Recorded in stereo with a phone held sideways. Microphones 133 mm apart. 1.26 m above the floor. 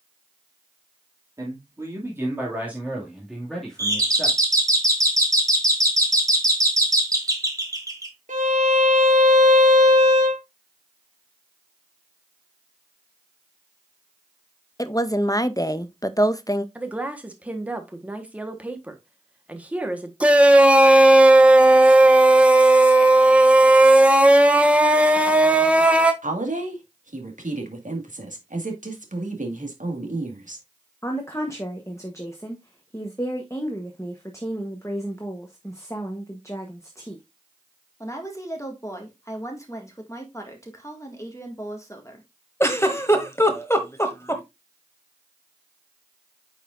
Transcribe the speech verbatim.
And will you begin by rising early and being ready for me at seven? It was in my day, but those things... The glass is pinned up with nice yellow paper, and here is a... Holiday? He repeated with emphasis, as if disbelieving his own ears. On the contrary, answered Jason, he is very angry with me for taming the brazen bulls and selling the dragon's teeth. When I was a little boy, I once went with my father to call on Adrian Bolsover.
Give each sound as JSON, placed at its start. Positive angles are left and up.
{"t": 1.4, "sound": "a man speaking", "side_deg": -25, "distance_m": 2.5}
{"t": 3.8, "sound": "a doorbell", "side_deg": -25, "distance_m": 1.4}
{"t": 8.3, "sound": "a violin", "side_deg": -75, "distance_m": 1.9}
{"t": 14.8, "sound": "a woman speaking", "side_deg": 30, "distance_m": 0.5}
{"t": 16.8, "sound": "a woman speaking", "side_deg": -10, "distance_m": 1.3}
{"t": 20.2, "sound": "a shout", "side_deg": -10, "distance_m": 1.1}
{"t": 26.2, "sound": "a woman speaking", "side_deg": -85, "distance_m": 2.0}
{"t": 31.0, "sound": "a woman speaking", "side_deg": 25, "distance_m": 1.0}
{"t": 38.0, "sound": "a woman speaking", "side_deg": 25, "distance_m": 2.0}
{"t": 42.6, "sound": "a giggle", "side_deg": 20, "distance_m": 1.1}